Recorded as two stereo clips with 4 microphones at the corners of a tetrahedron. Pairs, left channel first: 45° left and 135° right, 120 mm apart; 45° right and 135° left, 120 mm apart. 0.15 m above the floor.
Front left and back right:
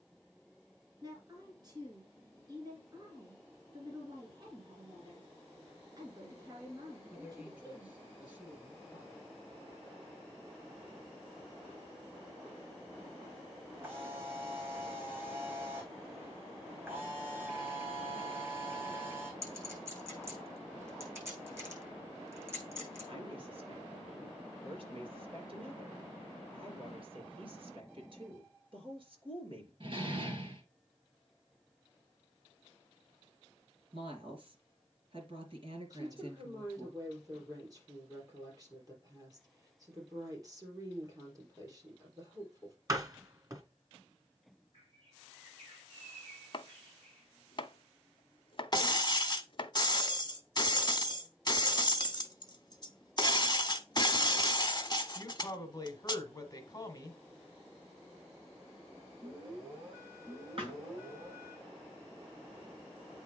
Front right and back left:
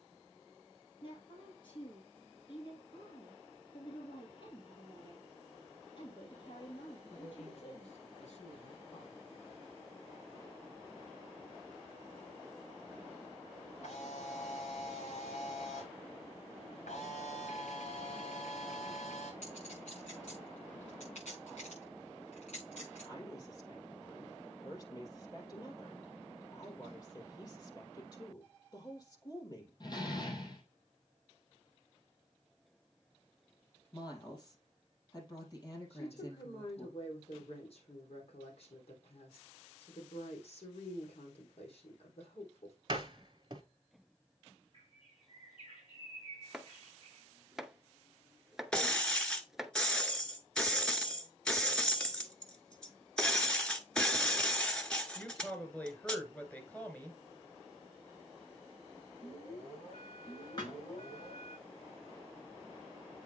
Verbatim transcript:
Now I, too, even I, the little white hen, have a mother. I go to carry mine into the table. I may suspect. First may suspect another. Bywater said he suspected too. The whole school may. Miles had brought the anagrams in. She took her mind away with a wrench from the recollection of the past to the bright, serene contemplation of the hopeful. You probably heard what they call me.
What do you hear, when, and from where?
1.0 s a woman speaking: 85° right, 2.5 m
7.1 s a man speaking: 60° right, 3.5 m
13.8 s a camera shutter: 60° right, 3.5 m
19.4 s a clink: 70° right, 6 m
23.0 s a woman speaking: 100° right, 4 m
29.8 s a door slam: 95° right, 2.5 m
33.9 s a woman speaking: 95° right, 2.5 m
35.9 s a woman speaking: 75° right, 3.5 m
42.9 s a door slam: 175° left, 1.3 m
44.7 s a bird: 90° right, 3.5 m
46.5 s chopping: 50° left, 0.7 m
48.7 s breaking glass: 35° left, 1.0 m
55.1 s a woman speaking: 20° left, 1.6 m
59.2 s an alarm: 65° right, 6 m
60.6 s a thud: 95° right, 6 m